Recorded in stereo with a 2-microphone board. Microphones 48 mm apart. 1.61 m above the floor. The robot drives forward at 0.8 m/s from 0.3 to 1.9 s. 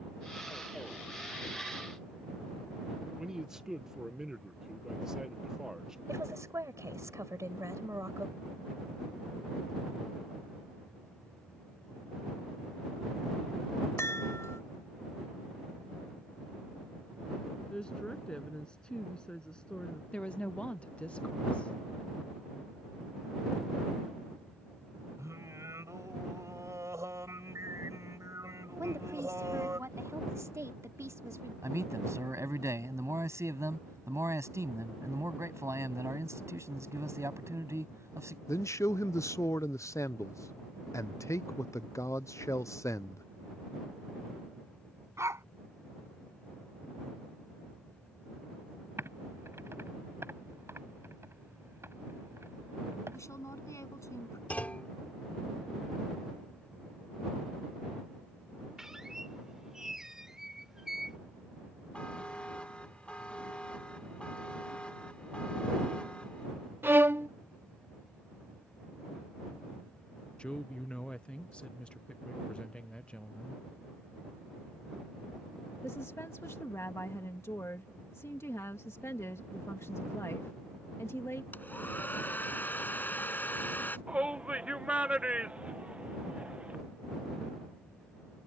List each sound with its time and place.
3.2 s a man speaking: 10° right (ahead or behind)
6.1 s a woman speaking: 75° right (ahead or behind)
14.0 s a chime: 70° left (ahead or behind)
17.7 s a woman speaking: 20° left (ahead or behind)
20.1 s a woman speaking: 25° left (ahead or behind)
25.2 s singing: 85° right
28.8 s a woman speaking: 75° right (ahead or behind)
31.6 s a man speaking: 65° right (ahead or behind)
38.5 s a man speaking: 80° left
45.2 s a dog barking: 70° right (ahead or behind)
49.0 s typing on a keyboard: 55° right (ahead or behind)
53.1 s a woman speaking: 75° left (ahead or behind)
54.5 s a clunk: 30° left (ahead or behind)
58.8 s a squeak: 10° right (ahead or behind)
61.9 s a buzzer: 20° left (ahead or behind)
66.8 s a violin: 50° right (ahead or behind)
70.4 s a man speaking: 20° left (ahead or behind)
75.8 s a woman speaking: 65° left (ahead or behind)
81.5 s a hair dryer: 40° left (ahead or behind)
84.1 s a shout: 25° right (ahead or behind)